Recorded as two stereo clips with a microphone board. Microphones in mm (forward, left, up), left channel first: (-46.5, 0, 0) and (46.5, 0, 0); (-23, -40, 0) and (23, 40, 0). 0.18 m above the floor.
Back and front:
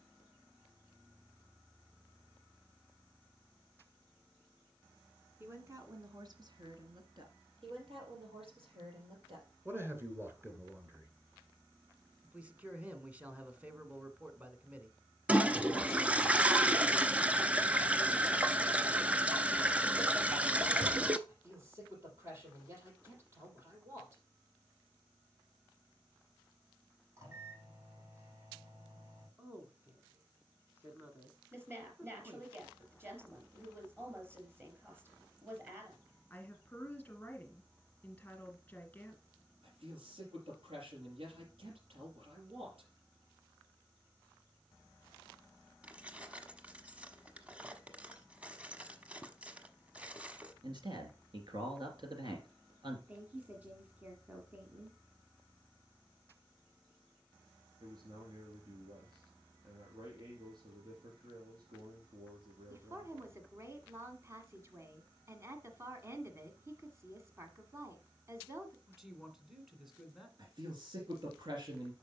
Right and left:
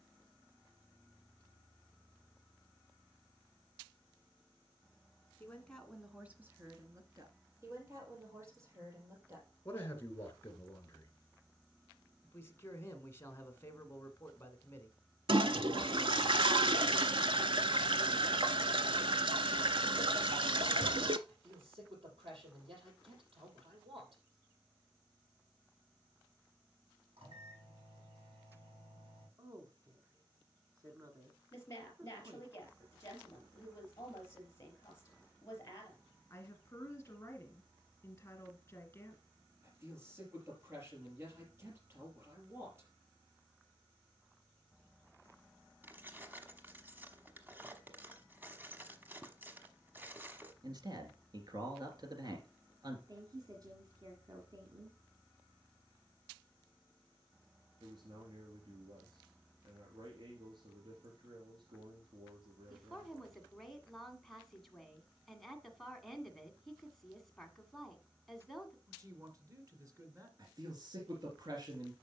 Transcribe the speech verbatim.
He went out when the horse was heard and looked up. He went out when the horse was heard and looked up. What have you locked in the laundry? If we secure him, we shall have a favorable report by the committee. I feel sick with the pressure, and yet I can't tell what I want. Oh, good mother. Miss Mapp naturally guessed that the gentleman, who was almost in the same costume, was Adam. I have perused a writing entitled Gigant... I feel sick with depression, and yet I can't tell what I want. Instead, he crawled up to the bank. Un- Thank you, said Jimmy Scarecrow faintly. It was now nearly due west, and at right angles to the different rails going towards the railroad. Before him was a great long passageway, and at the far end of it he could see a spark of light, as though... The- what do you want to do to this good man? I feel sick with depression and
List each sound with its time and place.
5.4 s a woman speaking: 55° right, 1.7 m; by 7.3 s 25° left, 2.5 m
7.6 s a woman speaking: straight ahead, 5 m
9.7 s a man speaking: 60° right, 2 m
12.2 s a man speaking: 70° right, 1.3 m
15.3 s a toilet flushing: 75° left, 0.6 m
21.3 s a man speaking: 60° left, 6 m
27.2 s a microwave: 55° left, 6.5 m
29.4 s a woman speaking: 60° left, 1.6 m
31.5 s a woman speaking: 65° right, 4 m
36.3 s a woman speaking: 130° right, 1.4 m
39.6 s a man speaking: straight ahead, 5 m
45.8 s keys jangling: 50° left, 1.0 m
50.6 s a man speaking: 25° left, 2.5 m
53.1 s a woman speaking: 65° left, 1.6 m
57.8 s a man speaking: 35° left, 2.5 m
62.7 s a woman speaking: 35° right, 1.7 m
68.9 s a man speaking: 85° left, 2 m
70.4 s a man speaking: 25° left, 2 m